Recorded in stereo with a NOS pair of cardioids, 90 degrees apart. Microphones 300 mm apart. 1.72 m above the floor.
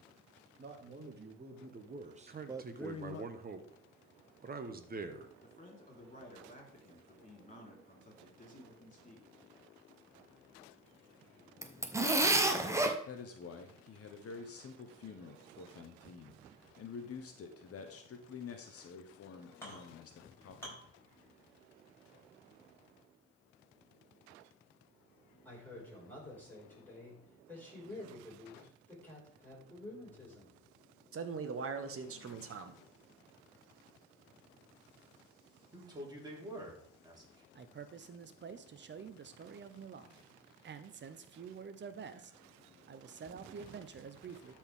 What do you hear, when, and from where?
0.6 s a man speaking: 35° right, 2.5 m; by 3.3 s 80° left, 0.5 m
2.3 s a man speaking: 30° right, 1.3 m
5.4 s a man speaking: 25° left, 4 m
11.6 s a zipper: 10° right, 1.1 m
13.1 s a man speaking: 50° left, 1.2 m
19.6 s a clink: 10° left, 5 m
25.4 s a man speaking: 5° left, 5.5 m
31.1 s a man speaking: 45° right, 1.4 m
35.7 s a man speaking: 15° right, 3.5 m
37.5 s a man speaking: 40° right, 0.8 m